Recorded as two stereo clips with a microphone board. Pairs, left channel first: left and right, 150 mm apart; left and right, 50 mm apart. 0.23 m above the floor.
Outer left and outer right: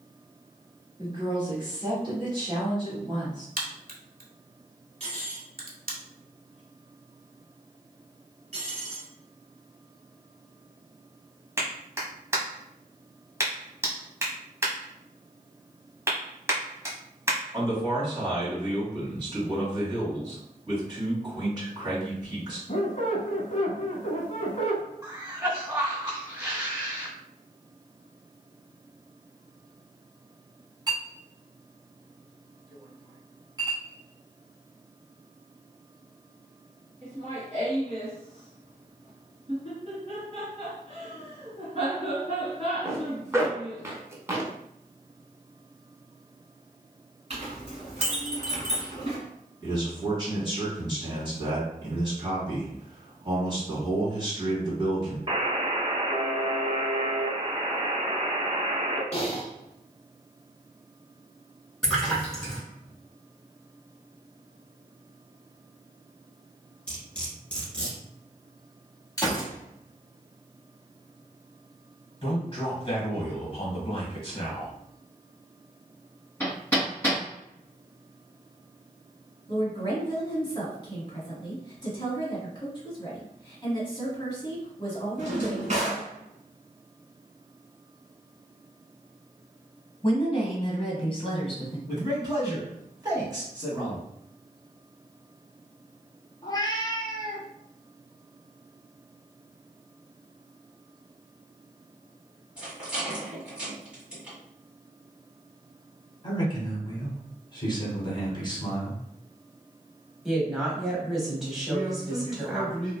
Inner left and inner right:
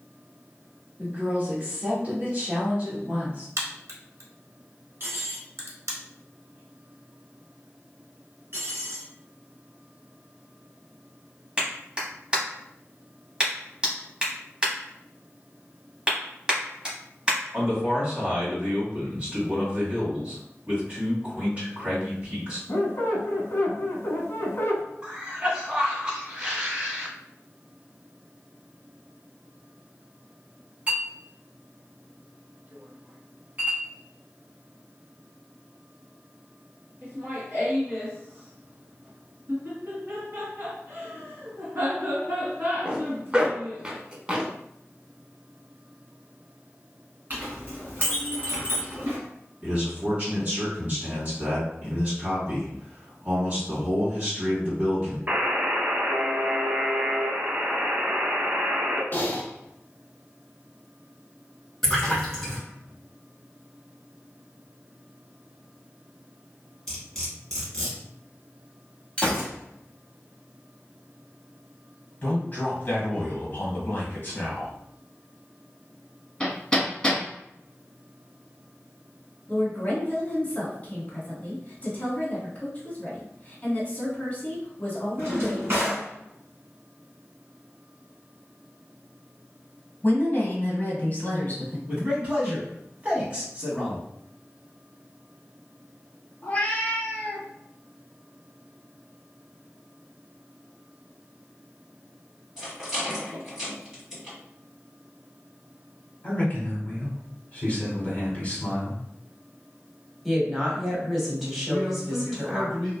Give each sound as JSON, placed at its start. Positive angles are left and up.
{"t": 1.0, "sound": "a woman speaking", "side_deg": -30, "distance_m": 1.0}
{"t": 3.6, "sound": "a crack", "side_deg": -70, "distance_m": 0.8}
{"t": 5.0, "sound": "cutlery clinking", "side_deg": -50, "distance_m": 1.4}
{"t": 11.6, "sound": "a clap", "side_deg": -20, "distance_m": 0.9}
{"t": 17.5, "sound": "a man speaking", "side_deg": -30, "distance_m": 1.8}
{"t": 22.7, "sound": "a squeak", "side_deg": 50, "distance_m": 0.7}
{"t": 25.0, "sound": "a cough", "side_deg": -25, "distance_m": 1.5}
{"t": 30.9, "sound": "a clink", "side_deg": -30, "distance_m": 1.5}
{"t": 37.0, "sound": "laughter", "side_deg": -45, "distance_m": 1.9}
{"t": 42.9, "sound": "a zipper", "side_deg": -20, "distance_m": 0.7}
{"t": 47.3, "sound": "a clink", "side_deg": -45, "distance_m": 1.9}
{"t": 49.6, "sound": "a man speaking", "side_deg": -30, "distance_m": 1.9}
{"t": 55.3, "sound": "a buzzer", "side_deg": -35, "distance_m": 0.5}
{"t": 59.1, "sound": "typing on a keyboard", "side_deg": 40, "distance_m": 0.5}
{"t": 61.8, "sound": "a splash", "side_deg": 5, "distance_m": 1.7}
{"t": 66.9, "sound": "cutlery clinking", "side_deg": 10, "distance_m": 1.6}
{"t": 69.2, "sound": "a gunshot", "side_deg": 25, "distance_m": 1.1}
{"t": 72.2, "sound": "a man speaking", "side_deg": 35, "distance_m": 1.4}
{"t": 76.4, "sound": "hammering", "side_deg": 10, "distance_m": 1.8}
{"t": 79.5, "sound": "a woman speaking", "side_deg": 25, "distance_m": 1.6}
{"t": 85.2, "sound": "a drawer", "side_deg": -55, "distance_m": 1.5}
{"t": 90.0, "sound": "a woman speaking", "side_deg": 40, "distance_m": 1.4}
{"t": 91.9, "sound": "a man speaking", "side_deg": -25, "distance_m": 1.4}
{"t": 96.4, "sound": "a cat meowing", "side_deg": 30, "distance_m": 0.6}
{"t": 102.6, "sound": "a rattle", "side_deg": -5, "distance_m": 1.9}
{"t": 106.2, "sound": "a man speaking", "side_deg": 30, "distance_m": 1.2}
{"t": 110.2, "sound": "a woman speaking", "side_deg": 0, "distance_m": 1.0}
{"t": 111.7, "sound": "a man speaking", "side_deg": 5, "distance_m": 1.6}